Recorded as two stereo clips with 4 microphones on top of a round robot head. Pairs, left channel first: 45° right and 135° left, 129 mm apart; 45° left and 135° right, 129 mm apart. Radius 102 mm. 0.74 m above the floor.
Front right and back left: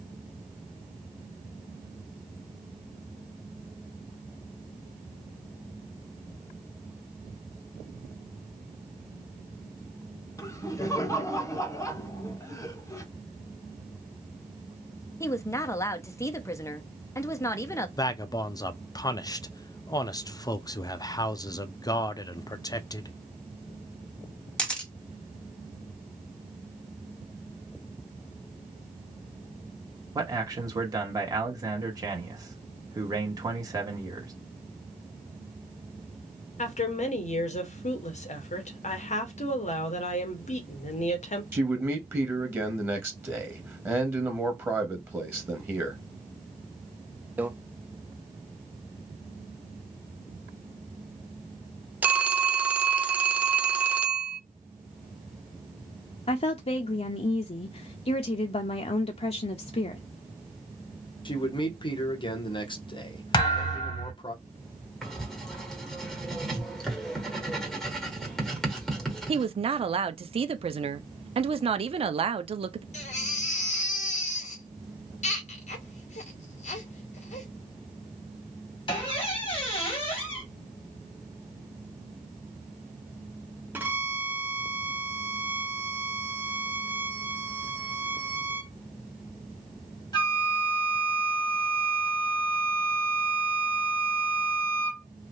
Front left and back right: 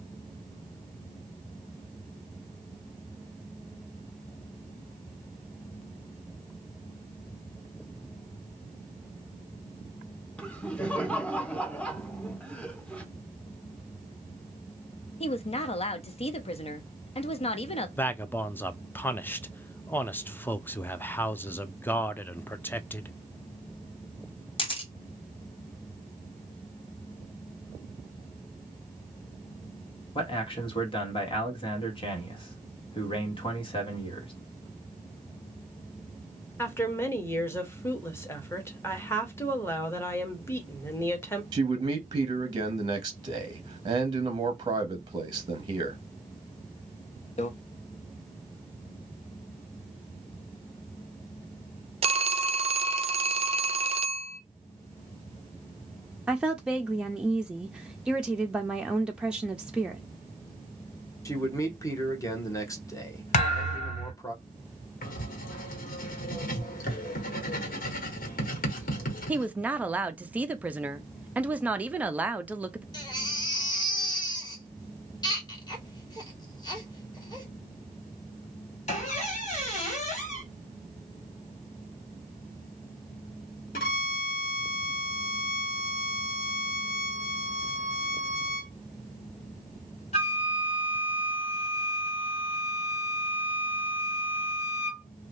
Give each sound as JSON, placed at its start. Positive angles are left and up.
{"t": 10.4, "sound": "laughter", "azimuth_deg": -25, "distance_m": 1.1}
{"t": 15.2, "sound": "a woman speaking", "azimuth_deg": 20, "distance_m": 0.7}
{"t": 18.0, "sound": "a man speaking", "azimuth_deg": -15, "distance_m": 0.6}
{"t": 24.6, "sound": "a camera shutter", "azimuth_deg": 35, "distance_m": 1.2}
{"t": 30.1, "sound": "a man speaking", "azimuth_deg": 80, "distance_m": 1.3}
{"t": 36.6, "sound": "a woman speaking", "azimuth_deg": -25, "distance_m": 1.2}
{"t": 41.5, "sound": "a man speaking", "azimuth_deg": -165, "distance_m": 1.0}
{"t": 47.4, "sound": "a microwave", "azimuth_deg": 60, "distance_m": 0.7}
{"t": 52.0, "sound": "a phone ringing", "azimuth_deg": -150, "distance_m": 0.6}
{"t": 56.3, "sound": "a woman speaking", "azimuth_deg": -55, "distance_m": 0.5}
{"t": 61.2, "sound": "a man speaking", "azimuth_deg": -10, "distance_m": 1.2}
{"t": 63.3, "sound": "a thud", "azimuth_deg": 15, "distance_m": 1.9}
{"t": 65.0, "sound": "writing", "azimuth_deg": 40, "distance_m": 1.3}
{"t": 69.3, "sound": "a woman speaking", "azimuth_deg": 150, "distance_m": 0.6}
{"t": 72.9, "sound": "a baby crying", "azimuth_deg": -15, "distance_m": 1.5}
{"t": 78.9, "sound": "a squeak", "azimuth_deg": 10, "distance_m": 1.8}
{"t": 83.7, "sound": "a violin", "azimuth_deg": 60, "distance_m": 0.6}
{"t": 90.1, "sound": "a flute", "azimuth_deg": 15, "distance_m": 1.8}